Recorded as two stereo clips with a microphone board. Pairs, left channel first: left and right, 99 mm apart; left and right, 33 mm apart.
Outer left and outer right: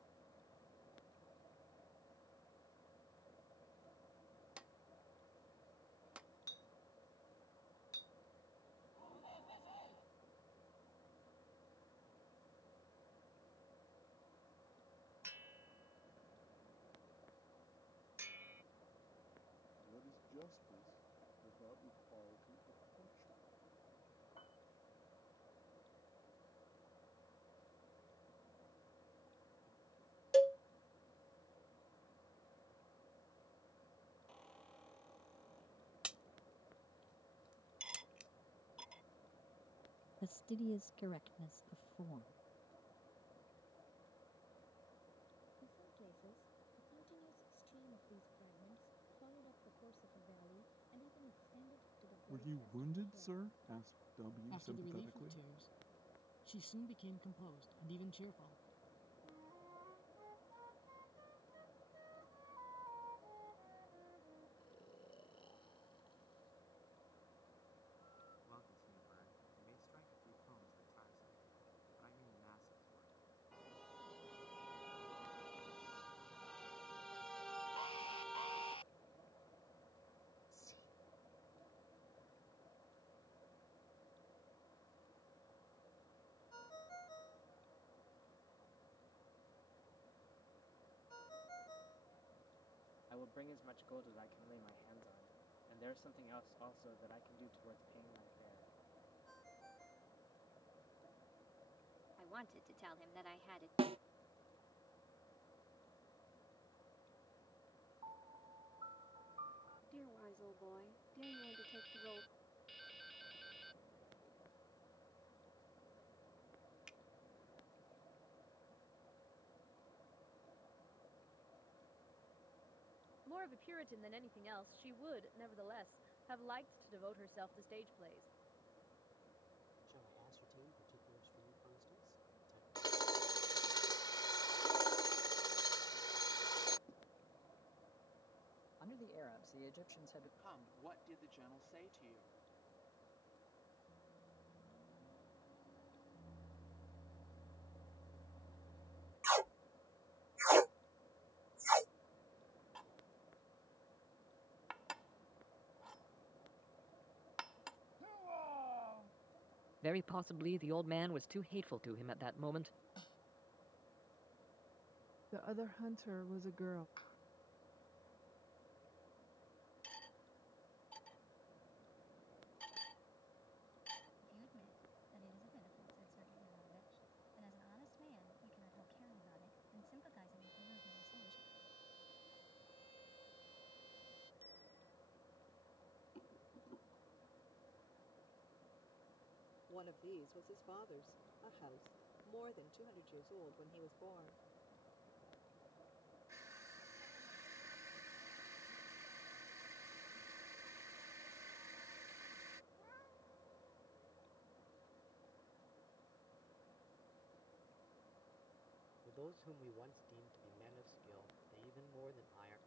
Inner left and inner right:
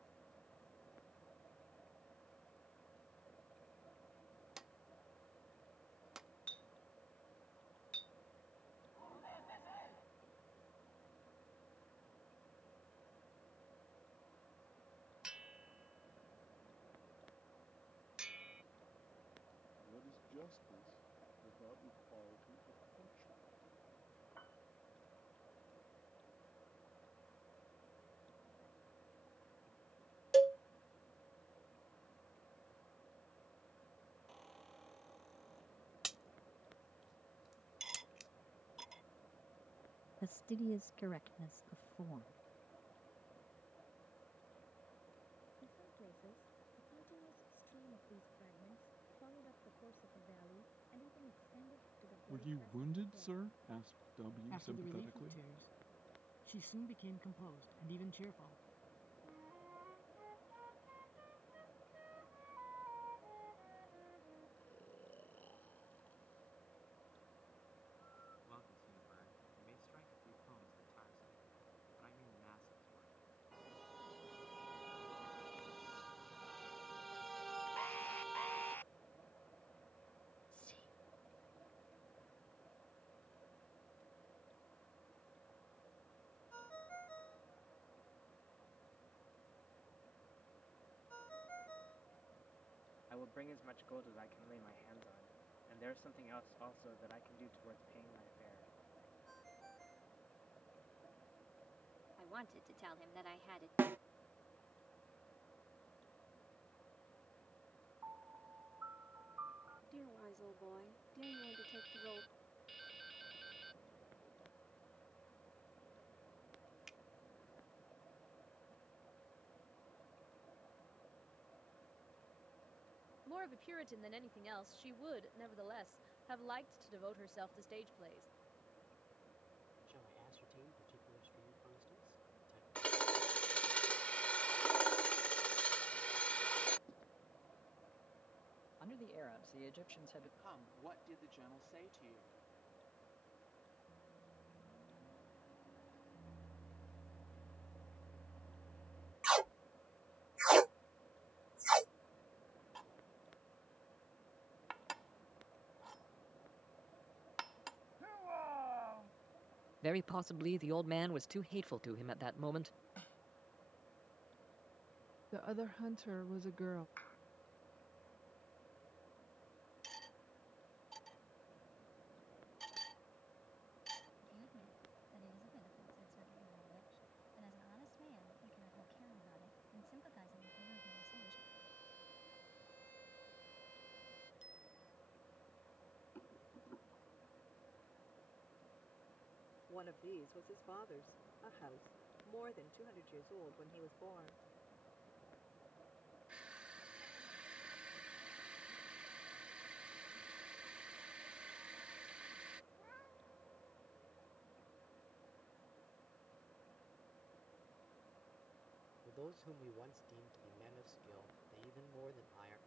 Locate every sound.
4.6 s a drawer: 15° right (ahead or behind)
6.5 s a clink: 35° left (ahead or behind)
8.9 s a shout: 90° left
15.2 s a bell: 25° right (ahead or behind)
19.9 s a man speaking: 35° left (ahead or behind)
24.4 s a piano: 85° left
30.3 s a cowbell: 5° left (ahead or behind)
34.3 s a squeak: 10° left (ahead or behind)
36.0 s a crack: 10° right (ahead or behind)
37.8 s cutlery clinking: 10° right (ahead or behind)
40.2 s a woman speaking: 70° left (ahead or behind)
45.6 s a woman speaking: 85° left
52.3 s a man speaking: 30° right (ahead or behind)
54.5 s a man speaking: 70° left (ahead or behind)
59.2 s a flute: 40° right (ahead or behind)
64.6 s snoring: 60° left (ahead or behind)
68.5 s a man speaking: 35° left (ahead or behind)
73.5 s a car horn: 5° left (ahead or behind)
77.8 s an alarm: 65° left (ahead or behind)
80.5 s whispering: 35° left (ahead or behind)
86.5 s a ringtone: 45° left (ahead or behind)
93.1 s a man speaking: 60° left (ahead or behind)
99.3 s a ringtone: 5° left (ahead or behind)
102.2 s a woman speaking: centre (ahead or behind)
103.8 s a snare drum: 75° right (ahead or behind)
108.0 s a piano: 80° right
109.9 s a woman speaking: 10° left (ahead or behind)
111.2 s dripping: centre (ahead or behind)
116.9 s a finger snap: 10° right (ahead or behind)
123.3 s a woman speaking: 15° right (ahead or behind)
129.9 s a woman speaking: 45° right (ahead or behind)
132.8 s hammering: 45° left (ahead or behind)
136.9 s writing: 30° left (ahead or behind)
138.8 s a man speaking: 35° left (ahead or behind)
140.4 s a woman speaking: centre (ahead or behind)
143.9 s a microwave: 50° left (ahead or behind)
149.2 s tape being pulled: 25° right (ahead or behind)
152.8 s cutlery clinking: 5° right (ahead or behind)
158.0 s a shout: 85° right
159.8 s a man speaking: 15° right (ahead or behind)
163.0 s a snare drum: 55° left (ahead or behind)
165.3 s a woman speaking: 25° right (ahead or behind)
167.0 s a clap: 60° left (ahead or behind)
169.8 s cutlery clinking: 15° left (ahead or behind)
174.2 s a woman speaking: 5° left (ahead or behind)
180.4 s a violin: 75° left (ahead or behind)
184.4 s a bicycle bell: 25° right (ahead or behind)
186.2 s a rattle: 90° left
189.7 s a woman speaking: 75° left (ahead or behind)
196.3 s crushing: 30° right (ahead or behind)
202.7 s a cat meowing: 35° left (ahead or behind)
209.1 s a man speaking: 15° right (ahead or behind)